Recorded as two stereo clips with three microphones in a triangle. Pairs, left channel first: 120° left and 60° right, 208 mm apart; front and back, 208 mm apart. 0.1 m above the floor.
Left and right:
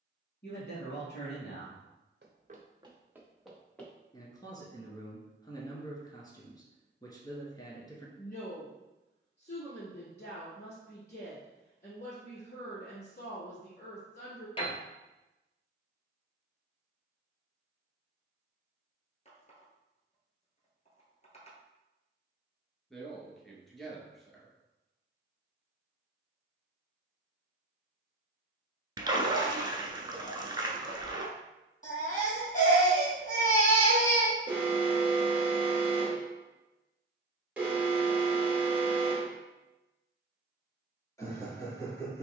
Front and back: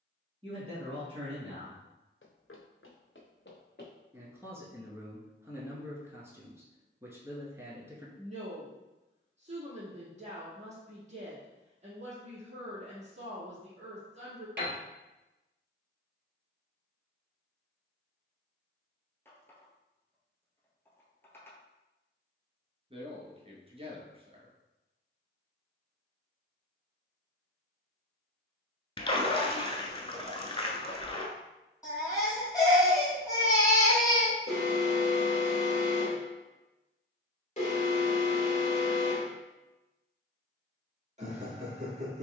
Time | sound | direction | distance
0.4 | a man speaking | 125° left | 1.8 m
2.2 | running footsteps | 25° right | 0.9 m
4.1 | a man speaking | 130° left | 1.1 m
8.2 | a woman speaking | 135° left | 2.0 m
14.6 | a piano | 175° left | 1.7 m
19.2 | a running tap | 75° left | 1.1 m
22.9 | a man speaking | 150° right | 1.2 m
29.0 | a splash | 15° right | 0.6 m
31.8 | a baby crying | 70° left | 1.7 m
34.5 | an alarm | 20° left | 1.9 m
41.2 | laughter | 175° right | 1.6 m